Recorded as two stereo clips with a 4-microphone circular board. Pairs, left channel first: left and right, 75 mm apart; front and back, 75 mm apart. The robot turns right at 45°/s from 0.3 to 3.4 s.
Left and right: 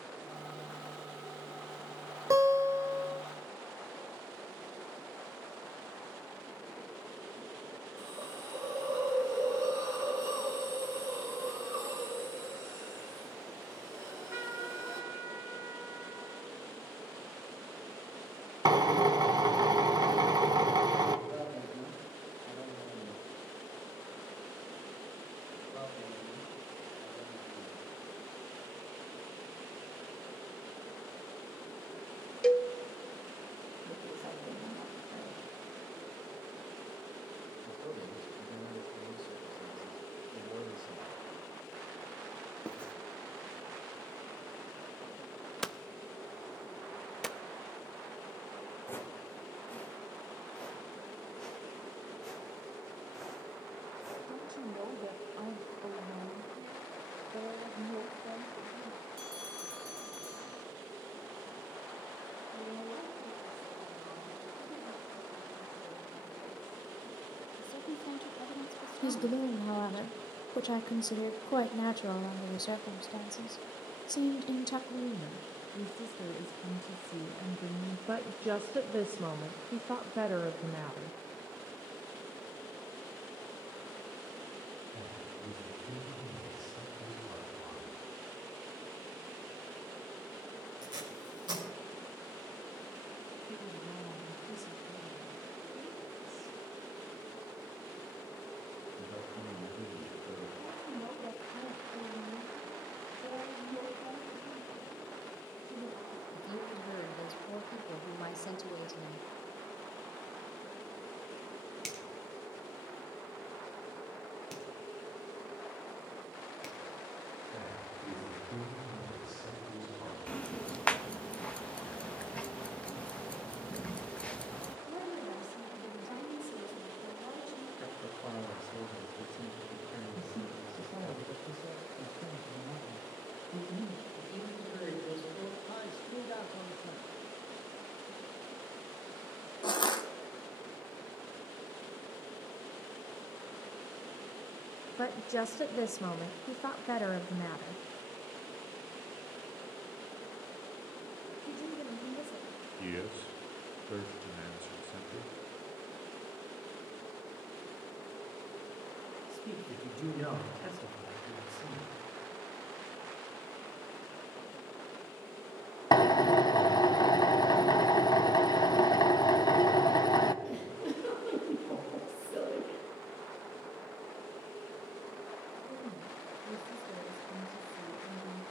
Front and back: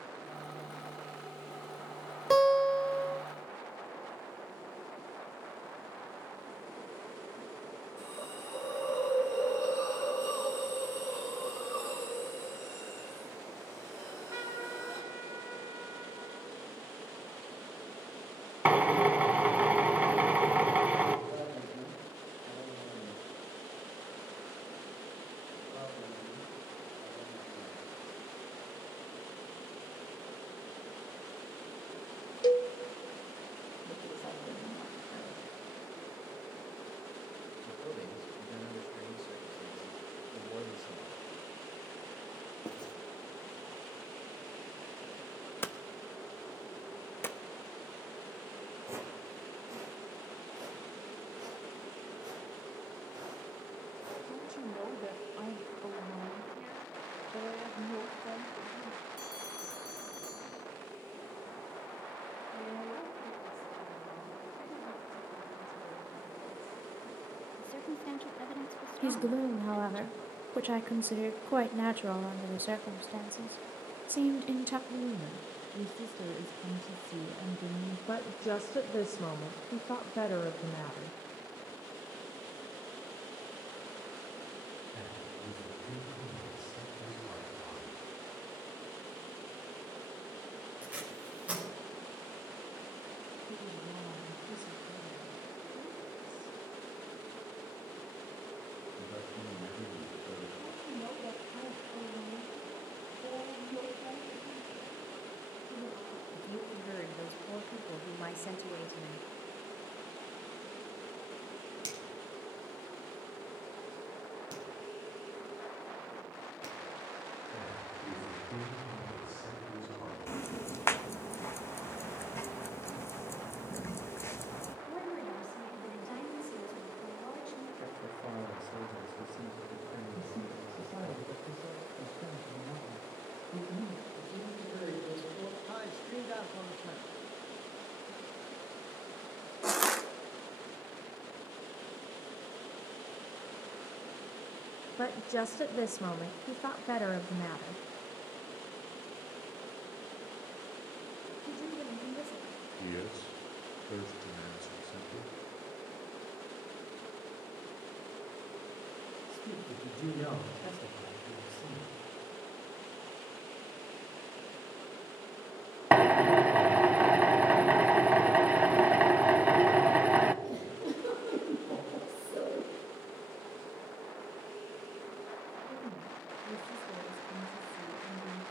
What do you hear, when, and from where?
2.3 s a guitar: 85° right, 1.3 m; by 3.2 s 45° right, 1.3 m
8.0 s a hiss: 50° right, 5 m
14.0 s a trumpet: 145° right, 4.5 m
18.6 s a drill: 110° right, 0.9 m
21.3 s a man speaking: 160° right, 9 m
25.7 s a man speaking: 170° left, 4.5 m
32.4 s a cowbell: 10° left, 0.8 m
33.9 s a woman speaking: 55° right, 2.5 m
37.6 s a man speaking: 95° right, 2 m
42.6 s writing: 15° left, 1.5 m
45.6 s hammering: 10° left, 0.7 m
48.9 s footsteps: 140° left, 2.0 m; by 54.2 s straight behind, 4 m
54.3 s a woman speaking: 100° right, 1.2 m
59.2 s a bell: 170° left, 5 m
62.5 s a woman speaking: 85° right, 4 m
67.6 s a woman speaking: 75° left, 0.5 m
69.0 s a woman speaking: 115° left, 0.7 m
74.9 s a woman speaking: 140° left, 0.6 m
78.1 s a woman speaking: 35° right, 0.5 m
84.9 s a man speaking: 100° right, 5 m
90.8 s tape being pulled: 110° right, 4.5 m
93.5 s a woman speaking: straight behind, 1.9 m
99.0 s a man speaking: 95° right, 1.9 m
100.6 s a woman speaking: 130° right, 1.9 m
106.3 s a woman speaking: 60° left, 0.9 m
111.8 s a finger snap: 175° left, 3.5 m
117.5 s a man speaking: 120° right, 4 m
120.3 s ticking: 25° left, 0.8 m
124.9 s a woman speaking: 75° right, 5 m
127.8 s a man speaking: 170° left, 2 m
130.2 s a man speaking: 125° right, 1.6 m
134.1 s a woman speaking: 170° left, 4.5 m
135.7 s a man speaking: 100° left, 1.1 m
139.6 s crushing: 90° left, 1.4 m
145.0 s a woman speaking: 45° left, 0.5 m
151.4 s a woman speaking: 100° left, 2.5 m
152.8 s a man speaking: 25° right, 1.0 m
159.3 s a man speaking: 20° right, 2.5 m
165.9 s a drill: 110° left, 0.6 m
170.4 s a giggle: 170° right, 6 m
175.6 s a woman speaking: 120° right, 1.8 m